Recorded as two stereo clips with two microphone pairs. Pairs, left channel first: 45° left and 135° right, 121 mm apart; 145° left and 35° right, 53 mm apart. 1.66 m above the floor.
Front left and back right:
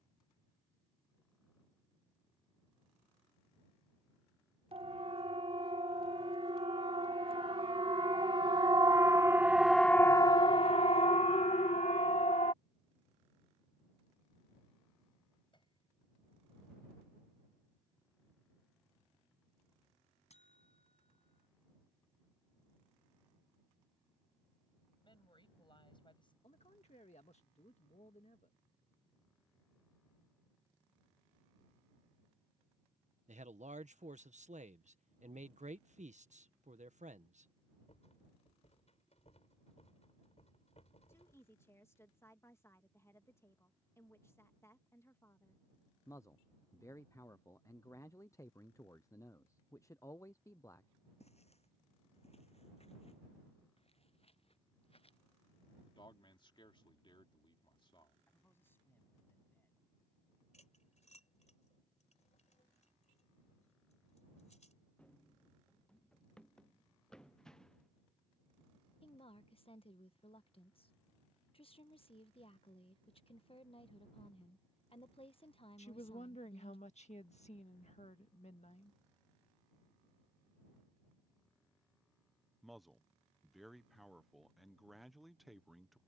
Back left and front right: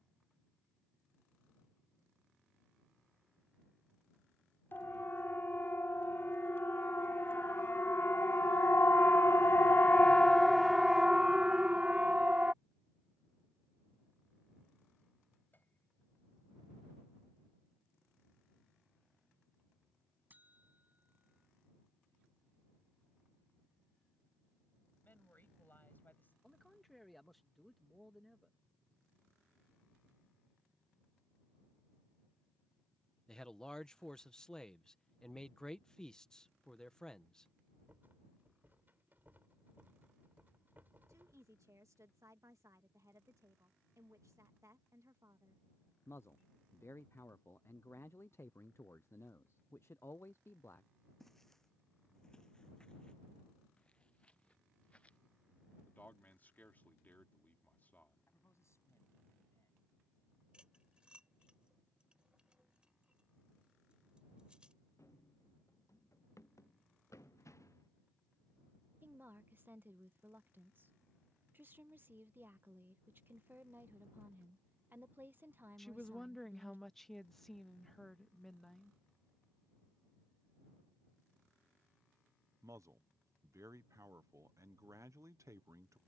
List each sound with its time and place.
4.7 s a siren: 170° right; by 12.5 s 30° left
15.5 s a piano: 90° left
20.3 s a buzzer: 20° left
25.0 s a woman speaking: 90° left
26.4 s a man speaking: 55° left
33.3 s a man speaking: 140° right
37.9 s a rattle: 20° left
41.1 s a woman speaking: 25° right
46.1 s a man speaking: 110° left
51.2 s footsteps: 60° left; by 55.2 s 80° left
55.9 s a man speaking: 90° left
58.3 s a man speaking: 115° left
60.5 s cutlery clinking: 35° left
65.0 s running footsteps: 125° left; by 67.9 s 130° left
69.0 s a woman speaking: 10° left
75.8 s a woman speaking: 60° left
82.6 s a man speaking: 50° right